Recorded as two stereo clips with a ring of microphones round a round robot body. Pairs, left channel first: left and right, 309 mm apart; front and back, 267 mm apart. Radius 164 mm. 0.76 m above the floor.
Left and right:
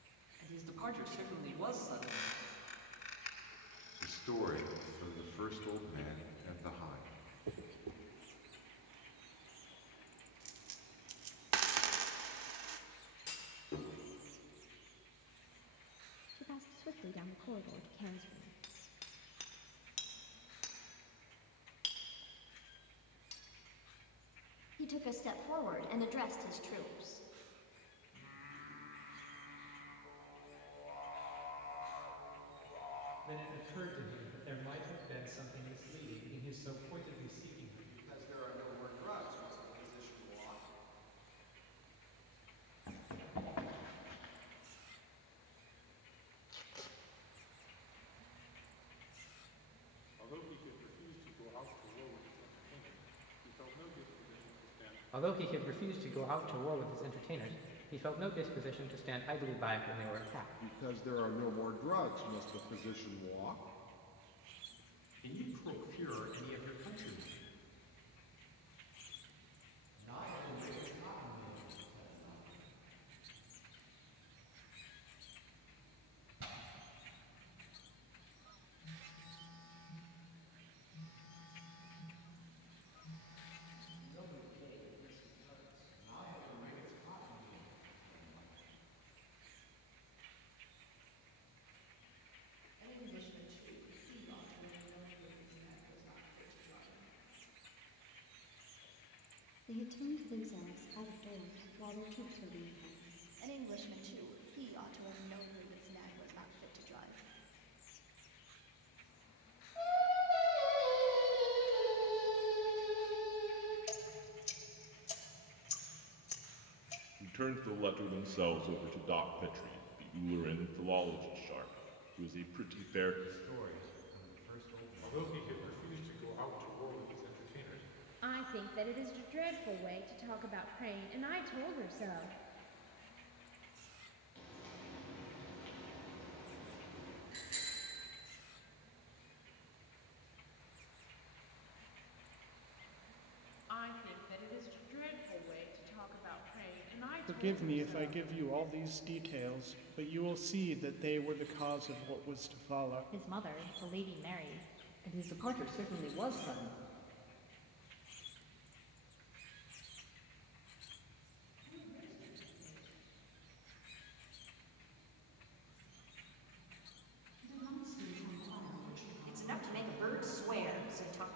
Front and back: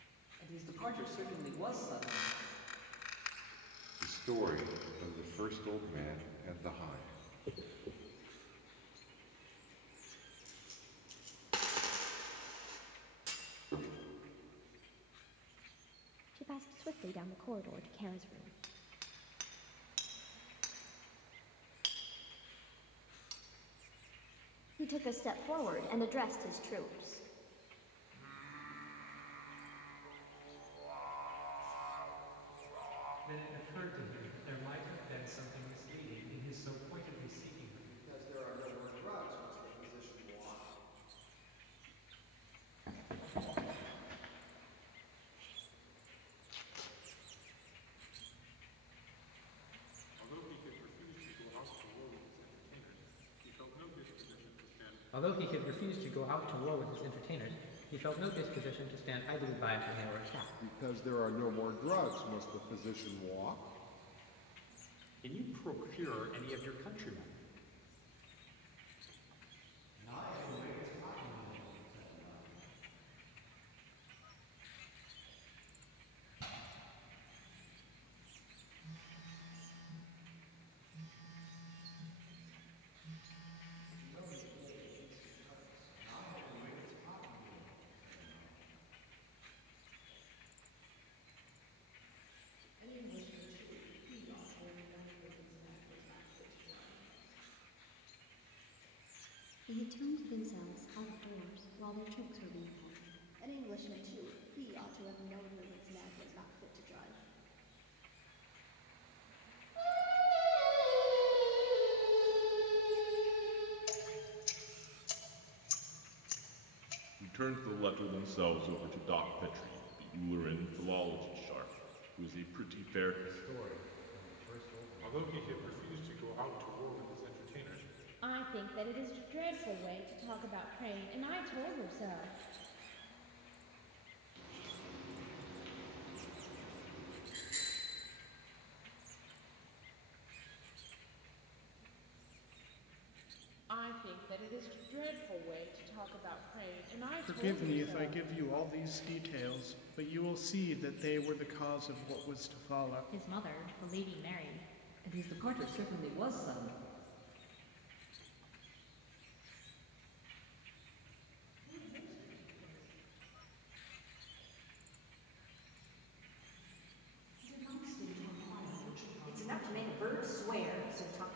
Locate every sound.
0.4 s a man speaking: 100° right, 2 m
2.0 s a squeak: 25° left, 1.6 m
4.0 s a man speaking: 125° left, 1.4 m
7.5 s a dropped coin: 105° right, 0.9 m
13.3 s a clunk: 145° left, 1.9 m
16.4 s a woman speaking: 95° left, 0.5 m
18.6 s hammering: 160° left, 1.3 m
24.8 s a woman speaking: 80° left, 1.3 m
28.1 s singing: 145° left, 1.9 m
33.2 s a man speaking: 160° right, 3 m
37.9 s a man speaking: 110° right, 3.5 m
42.9 s running footsteps: 130° left, 3 m; by 44.3 s 120° left, 2 m
46.5 s tape being pulled: 10° left, 1.1 m
50.2 s a man speaking: 15° left, 1.8 m
55.1 s a man speaking: 5° right, 1.0 m
60.6 s a man speaking: 40° left, 0.7 m
65.2 s a man speaking: 85° left, 1.7 m
70.0 s a man speaking: 150° right, 6 m
76.4 s tearing paper: 140° right, 3.5 m
78.8 s a phone buzzing: 135° left, 4.5 m
84.0 s a man speaking: 170° left, 6 m
86.0 s a man speaking: 145° left, 6 m
92.8 s a woman speaking: 115° right, 3.5 m
99.7 s a woman speaking: 25° left, 1.5 m
103.4 s a woman speaking: 100° right, 1.3 m
109.8 s singing: straight behind, 5 m
113.9 s dripping: 20° left, 1.1 m
117.2 s a man speaking: 145° right, 0.9 m
123.2 s a man speaking: 90° right, 3 m
125.0 s a man speaking: 145° left, 2.5 m
128.2 s a woman speaking: 130° right, 0.7 m
134.3 s frying: 175° left, 4 m
137.3 s a bicycle bell: 130° right, 4 m
143.7 s a woman speaking: 110° left, 1.1 m
147.3 s a man speaking: 30° right, 0.6 m
153.1 s a woman speaking: 10° right, 0.7 m
155.0 s a man speaking: 175° left, 1.0 m
161.7 s a woman speaking: 155° left, 6.5 m
167.4 s a woman speaking: 140° right, 6 m
169.3 s a woman speaking: 100° right, 2 m